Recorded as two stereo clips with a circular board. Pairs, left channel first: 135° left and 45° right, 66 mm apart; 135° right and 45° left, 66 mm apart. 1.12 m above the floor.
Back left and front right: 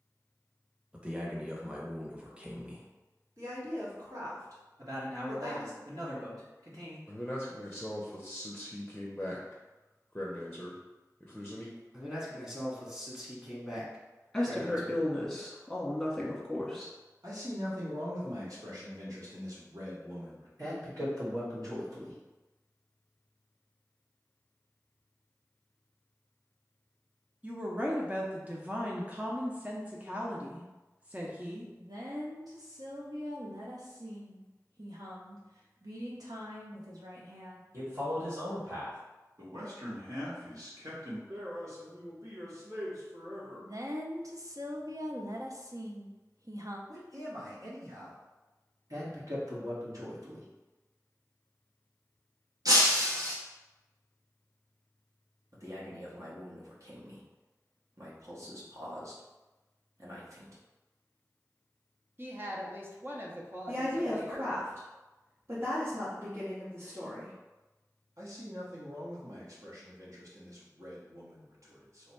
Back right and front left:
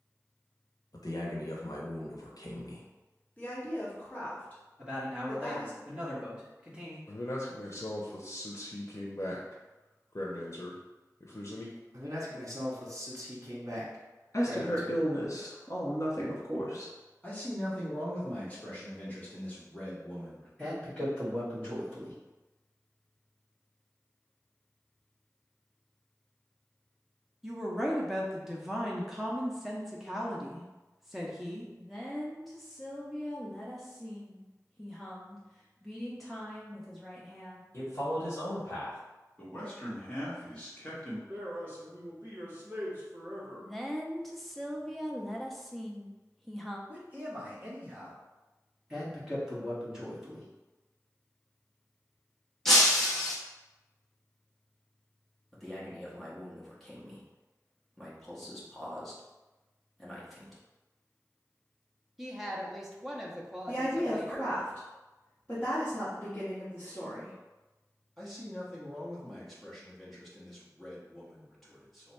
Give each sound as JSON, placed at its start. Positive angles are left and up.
{"t": 0.9, "sound": "a man speaking", "azimuth_deg": -120, "distance_m": 0.7}
{"t": 3.4, "sound": "a woman speaking", "azimuth_deg": -70, "distance_m": 1.1}
{"t": 4.8, "sound": "a man speaking", "azimuth_deg": -30, "distance_m": 1.4}
{"t": 7.1, "sound": "a man speaking", "azimuth_deg": -150, "distance_m": 0.5}
{"t": 11.9, "sound": "a man speaking", "azimuth_deg": 30, "distance_m": 1.1}
{"t": 14.3, "sound": "a woman speaking", "azimuth_deg": -140, "distance_m": 1.0}
{"t": 17.2, "sound": "a man speaking", "azimuth_deg": -70, "distance_m": 1.0}
{"t": 20.6, "sound": "a man speaking", "azimuth_deg": -45, "distance_m": 1.6}
{"t": 27.4, "sound": "a woman speaking", "azimuth_deg": -35, "distance_m": 0.5}
{"t": 31.8, "sound": "a woman speaking", "azimuth_deg": -45, "distance_m": 0.5}
{"t": 37.7, "sound": "a man speaking", "azimuth_deg": -85, "distance_m": 1.2}
{"t": 39.4, "sound": "a man speaking", "azimuth_deg": -60, "distance_m": 1.1}
{"t": 41.3, "sound": "a man speaking", "azimuth_deg": -10, "distance_m": 1.2}
{"t": 43.6, "sound": "a woman speaking", "azimuth_deg": -45, "distance_m": 0.5}
{"t": 46.9, "sound": "a man speaking", "azimuth_deg": -20, "distance_m": 1.3}
{"t": 48.9, "sound": "a man speaking", "azimuth_deg": -35, "distance_m": 1.4}
{"t": 52.6, "sound": "breaking glass", "azimuth_deg": -50, "distance_m": 0.9}
{"t": 55.5, "sound": "a man speaking", "azimuth_deg": -45, "distance_m": 1.0}
{"t": 62.2, "sound": "a woman speaking", "azimuth_deg": -40, "distance_m": 0.6}
{"t": 63.7, "sound": "a woman speaking", "azimuth_deg": -75, "distance_m": 0.9}
{"t": 68.2, "sound": "a man speaking", "azimuth_deg": -50, "distance_m": 1.0}